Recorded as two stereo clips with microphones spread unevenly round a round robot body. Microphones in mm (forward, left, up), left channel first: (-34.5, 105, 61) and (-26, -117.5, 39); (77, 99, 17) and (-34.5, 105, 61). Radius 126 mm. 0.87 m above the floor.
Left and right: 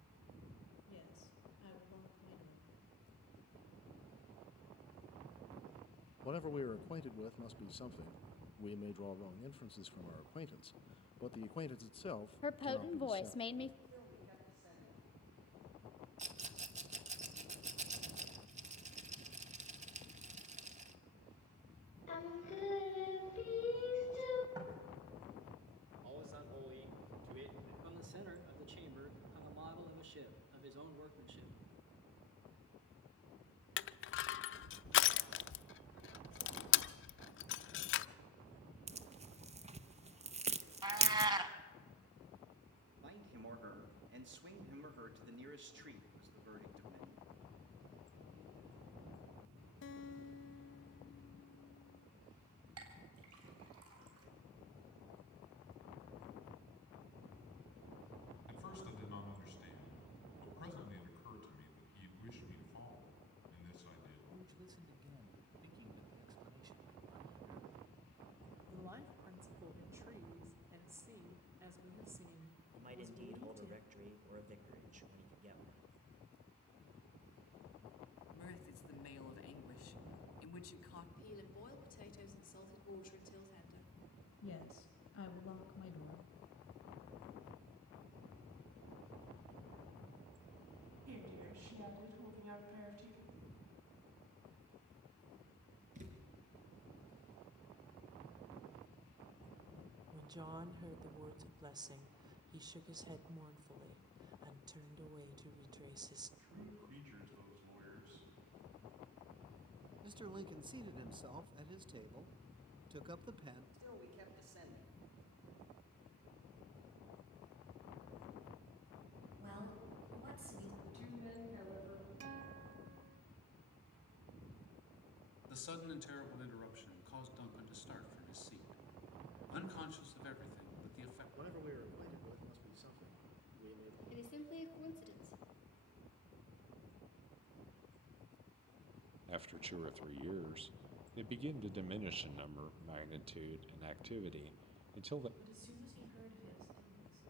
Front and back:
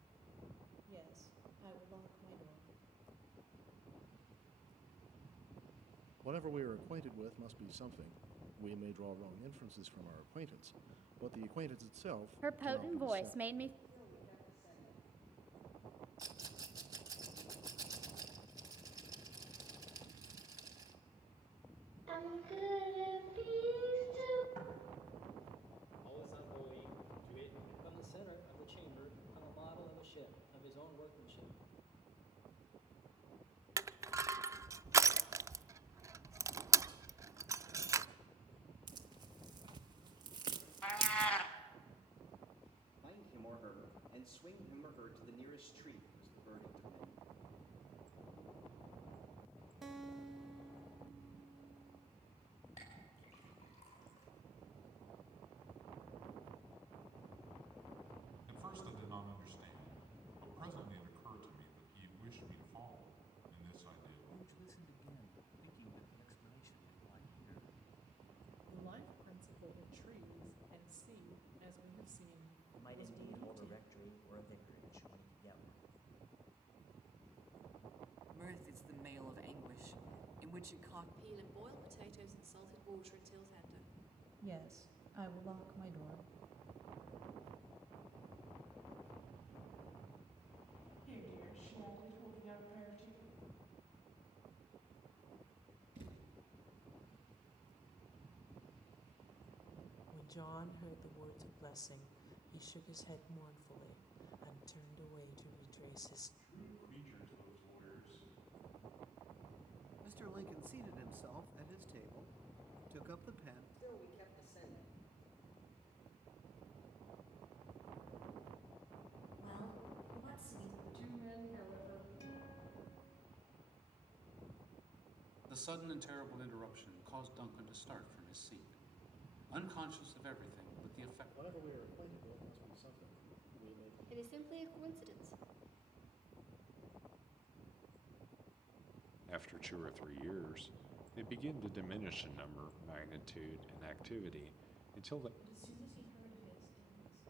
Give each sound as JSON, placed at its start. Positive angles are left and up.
{"t": 0.9, "sound": "a woman speaking", "azimuth_deg": 115, "distance_m": 3.5}
{"t": 6.2, "sound": "a man speaking", "azimuth_deg": 155, "distance_m": 0.5}
{"t": 12.4, "sound": "a woman speaking", "azimuth_deg": 65, "distance_m": 0.5}
{"t": 13.8, "sound": "a man speaking", "azimuth_deg": -95, "distance_m": 4.5}
{"t": 16.2, "sound": "a rattle", "azimuth_deg": -110, "distance_m": 1.2}
{"t": 22.1, "sound": "singing", "azimuth_deg": 150, "distance_m": 3.0}
{"t": 24.6, "sound": "knocking", "azimuth_deg": -160, "distance_m": 5.5}
{"t": 26.0, "sound": "a man speaking", "azimuth_deg": -70, "distance_m": 2.5}
{"t": 27.8, "sound": "a man speaking", "azimuth_deg": -55, "distance_m": 1.5}
{"t": 33.8, "sound": "crushing", "azimuth_deg": 100, "distance_m": 0.6}
{"t": 38.9, "sound": "tearing paper", "azimuth_deg": -120, "distance_m": 0.8}
{"t": 40.8, "sound": "a cat meowing", "azimuth_deg": -140, "distance_m": 0.7}
{"t": 43.0, "sound": "a man speaking", "azimuth_deg": -110, "distance_m": 2.0}
{"t": 49.8, "sound": "a guitar", "azimuth_deg": 105, "distance_m": 0.6}
{"t": 52.8, "sound": "a clink", "azimuth_deg": -70, "distance_m": 4.0}
{"t": 58.5, "sound": "a man speaking", "azimuth_deg": 130, "distance_m": 5.0}
{"t": 64.3, "sound": "a man speaking", "azimuth_deg": -25, "distance_m": 1.3}
{"t": 68.7, "sound": "a woman speaking", "azimuth_deg": -165, "distance_m": 2.0}
{"t": 72.8, "sound": "a man speaking", "azimuth_deg": -45, "distance_m": 1.3}
{"t": 78.3, "sound": "a man speaking", "azimuth_deg": 105, "distance_m": 1.4}
{"t": 81.2, "sound": "a woman speaking", "azimuth_deg": 145, "distance_m": 2.5}
{"t": 84.4, "sound": "a woman speaking", "azimuth_deg": 100, "distance_m": 1.2}
{"t": 91.1, "sound": "a woman speaking", "azimuth_deg": -90, "distance_m": 6.5}
{"t": 96.0, "sound": "a thud", "azimuth_deg": -145, "distance_m": 3.5}
{"t": 100.1, "sound": "a woman speaking", "azimuth_deg": -25, "distance_m": 0.8}
{"t": 106.4, "sound": "a man speaking", "azimuth_deg": -90, "distance_m": 5.5}
{"t": 110.0, "sound": "a man speaking", "azimuth_deg": -85, "distance_m": 0.6}
{"t": 113.7, "sound": "a man speaking", "azimuth_deg": -80, "distance_m": 3.5}
{"t": 119.4, "sound": "a woman speaking", "azimuth_deg": -130, "distance_m": 5.5}
{"t": 120.8, "sound": "a woman speaking", "azimuth_deg": -145, "distance_m": 8.5}
{"t": 122.2, "sound": "a guitar", "azimuth_deg": -70, "distance_m": 0.8}
{"t": 125.5, "sound": "a man speaking", "azimuth_deg": 120, "distance_m": 2.5}
{"t": 131.3, "sound": "a man speaking", "azimuth_deg": -120, "distance_m": 2.0}
{"t": 134.1, "sound": "a woman speaking", "azimuth_deg": 150, "distance_m": 3.0}
{"t": 139.3, "sound": "a man speaking", "azimuth_deg": -55, "distance_m": 0.5}
{"t": 145.4, "sound": "a woman speaking", "azimuth_deg": -105, "distance_m": 5.0}